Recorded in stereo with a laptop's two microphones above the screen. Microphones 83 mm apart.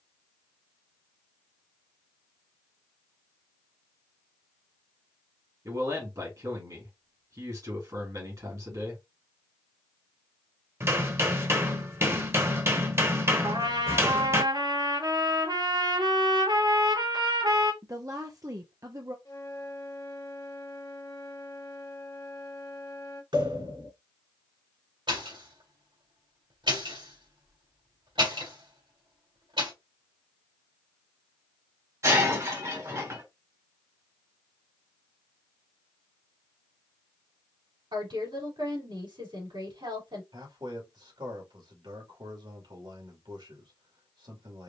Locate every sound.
5.7 s a man speaking: 50° right (ahead or behind), 2 m
10.8 s hammering: 30° right (ahead or behind), 0.8 m
13.4 s a trumpet: 80° right, 3 m
17.8 s a woman speaking: 45° right (ahead or behind), 0.6 m
19.2 s a flute: 45° left (ahead or behind), 1.2 m
23.3 s a pop: 70° right (ahead or behind), 3 m
25.1 s a pop: 80° right, 2.5 m
32.0 s breaking glass: 40° right (ahead or behind), 1.7 m
37.9 s a woman speaking: 80° right, 3.5 m
40.3 s a man speaking: 75° right (ahead or behind), 2.5 m